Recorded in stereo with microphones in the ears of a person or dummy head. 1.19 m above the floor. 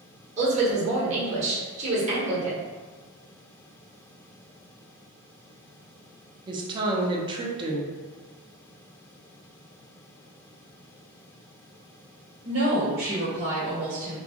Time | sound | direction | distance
0.4 | a woman speaking | 30° right (ahead or behind) | 1.1 m
6.5 | a woman speaking | 20° right (ahead or behind) | 0.6 m
12.4 | a woman speaking | 75° right (ahead or behind) | 1.6 m